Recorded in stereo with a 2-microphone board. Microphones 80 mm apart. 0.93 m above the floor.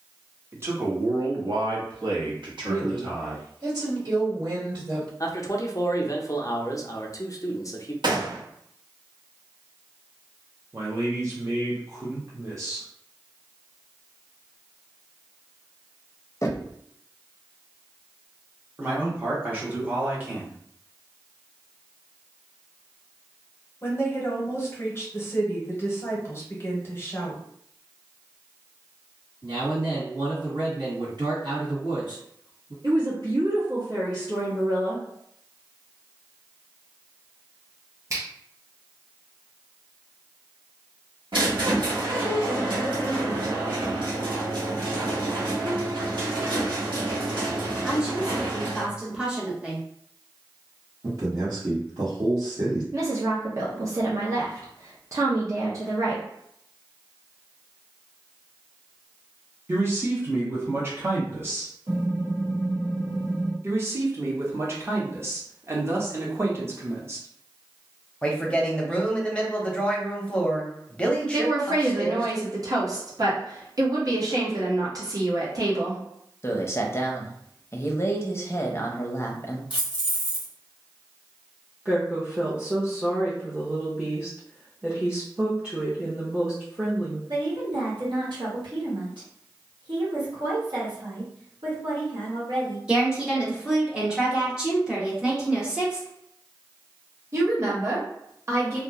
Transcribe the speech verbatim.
It took a worldwide plague to turn really? the tide. It's an ill wind that... After twenty-four eventful hours, our two students of Hugh... My lady's maid couldn't miss. For my own part, I shall do all I can. When they had almost reached the city, the disciples began to shout. Now and then, one of the red men would dart out of the woods. It was a beautiful fairy story, Marilla. Passionately. Danevsky, the whole city. Missus Rockerbilt will sit at my left, Tommy Dare to the right. He received me with much kindness. He received me with much kindness, and thus an acquaintance commenced. Quite forgetting the broom in the middle of the drawing room floor, Billy They were afraid upstairs. of the noise of the toast, but it would be a shame for them not to see you at table. So they sat down. And he laid his head on her lap and... Garco felt so sorry for the little beast that he spoke to it in the most friendly... But even that did not trouble Peter much. He was quite satisfied with what he had already. Guaranteed under the flute in Drug Act June thirtieth, nineteen oh six. You remember, I give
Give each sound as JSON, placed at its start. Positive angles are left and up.
{"t": 0.5, "sound": "a man speaking", "side_deg": -30, "distance_m": 0.9}
{"t": 2.6, "sound": "a woman speaking", "side_deg": -65, "distance_m": 1.6}
{"t": 5.2, "sound": "a man speaking", "side_deg": 45, "distance_m": 0.5}
{"t": 8.0, "sound": "a gunshot", "side_deg": -70, "distance_m": 0.7}
{"t": 10.7, "sound": "a man speaking", "side_deg": -40, "distance_m": 0.7}
{"t": 16.4, "sound": "knocking", "side_deg": 40, "distance_m": 0.6}
{"t": 18.8, "sound": "a man speaking", "side_deg": -20, "distance_m": 1.0}
{"t": 23.8, "sound": "a woman speaking", "side_deg": 30, "distance_m": 0.9}
{"t": 29.4, "sound": "a man speaking", "side_deg": -65, "distance_m": 1.9}
{"t": 32.8, "sound": "a woman speaking", "side_deg": -75, "distance_m": 1.1}
{"t": 38.1, "sound": "a finger snap", "side_deg": -40, "distance_m": 0.8}
{"t": 41.3, "sound": "a squeak", "side_deg": -85, "distance_m": 1.2}
{"t": 47.9, "sound": "a woman speaking", "side_deg": -15, "distance_m": 0.9}
{"t": 51.0, "sound": "a man speaking", "side_deg": -45, "distance_m": 1.2}
{"t": 52.9, "sound": "a woman speaking", "side_deg": -40, "distance_m": 0.6}
{"t": 59.7, "sound": "a man speaking", "side_deg": -30, "distance_m": 0.7}
{"t": 61.9, "sound": "typing on a keyboard", "side_deg": -75, "distance_m": 1.4}
{"t": 63.6, "sound": "a man speaking", "side_deg": -35, "distance_m": 0.8}
{"t": 68.2, "sound": "a man speaking", "side_deg": 15, "distance_m": 0.8}
{"t": 71.3, "sound": "a woman speaking", "side_deg": -50, "distance_m": 1.0}
{"t": 76.4, "sound": "a man speaking", "side_deg": 30, "distance_m": 0.6}
{"t": 79.7, "sound": "keys jangling", "side_deg": -15, "distance_m": 0.8}
{"t": 81.8, "sound": "a woman speaking", "side_deg": -15, "distance_m": 0.6}
{"t": 87.3, "sound": "a woman speaking", "side_deg": -75, "distance_m": 1.5}
{"t": 92.9, "sound": "a woman speaking", "side_deg": -10, "distance_m": 0.8}
{"t": 97.3, "sound": "a woman speaking", "side_deg": -35, "distance_m": 1.1}